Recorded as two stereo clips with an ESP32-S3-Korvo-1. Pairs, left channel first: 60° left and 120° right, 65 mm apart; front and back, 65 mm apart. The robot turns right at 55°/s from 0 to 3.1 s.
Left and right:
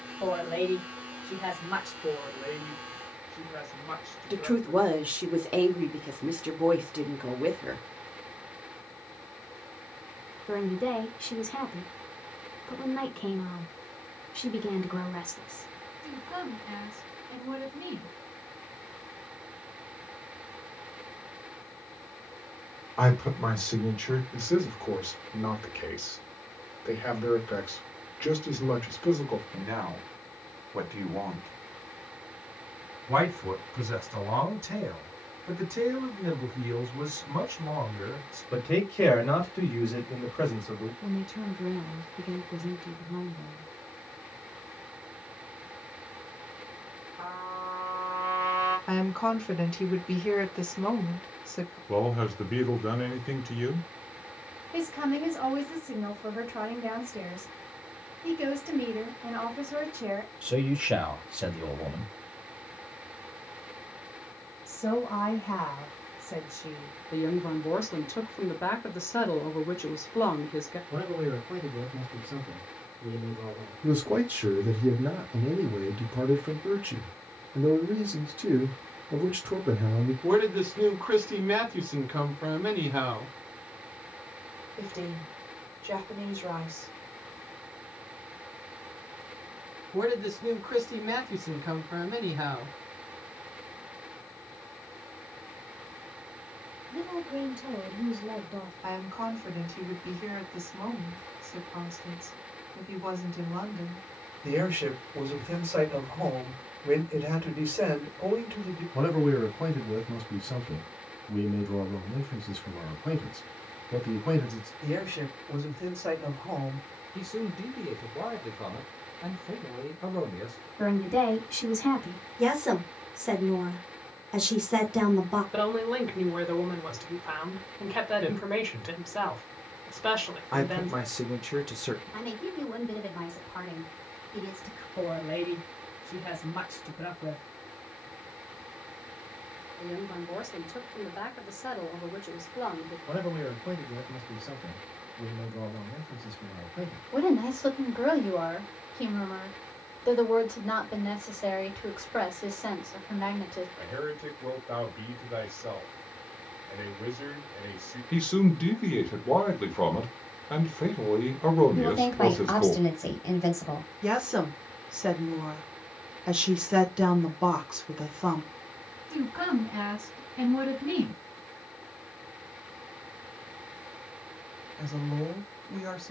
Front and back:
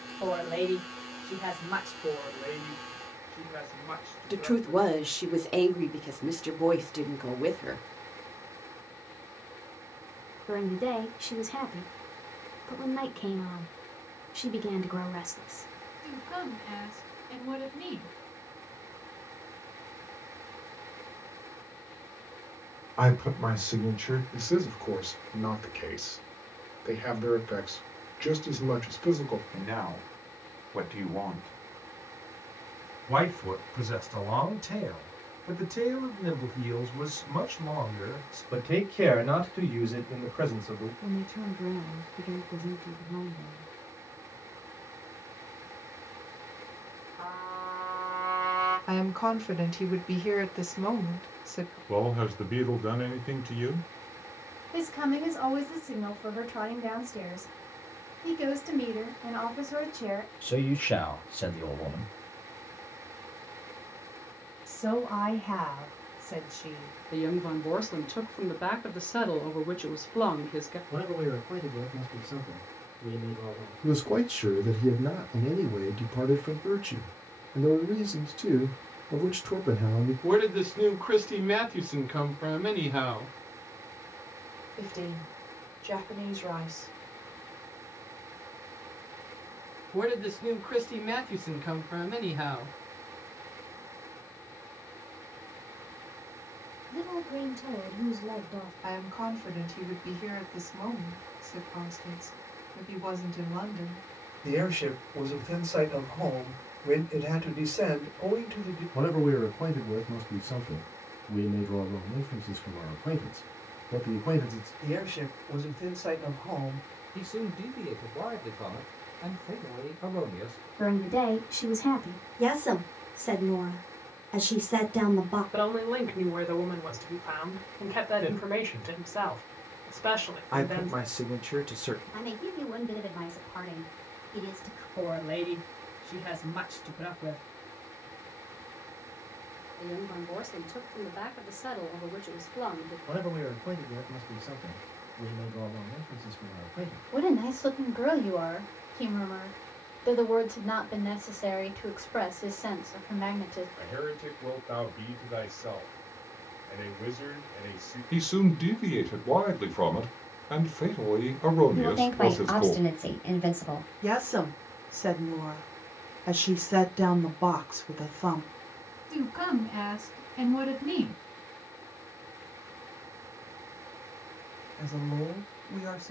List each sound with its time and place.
0.2 s a woman speaking: 65° left, 2 m; by 1.9 s 160° left, 2 m
2.0 s a woman speaking: 95° left, 1.1 m; by 4.9 s 155° left, 1.1 m
4.3 s a woman speaking: 105° right, 0.8 m
10.5 s a woman speaking: 110° left, 0.8 m
16.0 s a woman speaking: 100° right, 1.8 m
23.0 s a man speaking: 125° left, 1.6 m
24.3 s a man speaking: 100° left, 1.5 m
29.5 s a man speaking: 130° right, 1.3 m
33.1 s a man speaking: 160° right, 2.5 m
38.5 s a man speaking: 120° left, 1.3 m
41.0 s a woman speaking: 160° left, 1.0 m
47.2 s a trumpet: 170° right, 2.0 m
48.9 s a woman speaking: 110° left, 0.8 m
51.9 s a man speaking: 150° left, 0.8 m
54.7 s a woman speaking: 165° right, 1.9 m
60.4 s a man speaking: 55° right, 1.0 m
64.7 s a woman speaking: 80° left, 1.4 m
67.1 s a woman speaking: 60° left, 0.9 m
70.9 s a man speaking: 120° right, 1.3 m
73.8 s a man speaking: 115° right, 1.0 m
80.2 s a man speaking: 135° right, 1.2 m
84.8 s a woman speaking: 165° right, 2 m
89.9 s a man speaking: 115° right, 1.8 m
96.9 s a woman speaking: 170° left, 1.2 m
98.8 s a woman speaking: 160° right, 2.5 m
104.4 s a man speaking: 170° right, 2 m
108.9 s a man speaking: 10° right, 1.3 m
114.8 s a man speaking: 150° right, 2 m
117.2 s a man speaking: 145° left, 0.9 m
120.8 s a woman speaking: 10° right, 1.2 m
122.4 s a woman speaking: 175° left, 1.2 m
125.5 s a woman speaking: 155° left, 1.4 m
130.5 s a man speaking: 145° left, 0.8 m
132.1 s a woman speaking: 25° left, 1.6 m
135.0 s a woman speaking: 110° left, 1.7 m
139.8 s a woman speaking: 50° left, 1.2 m
143.1 s a man speaking: 125° left, 1.3 m
147.1 s a woman speaking: 15° left, 1.6 m
153.8 s a man speaking: 165° right, 2 m
158.1 s a man speaking: 100° left, 0.9 m
161.8 s a woman speaking: 50° left, 1.2 m
164.0 s a woman speaking: straight behind, 0.9 m
169.1 s a woman speaking: 170° right, 2.5 m
174.8 s a woman speaking: 20° right, 1.1 m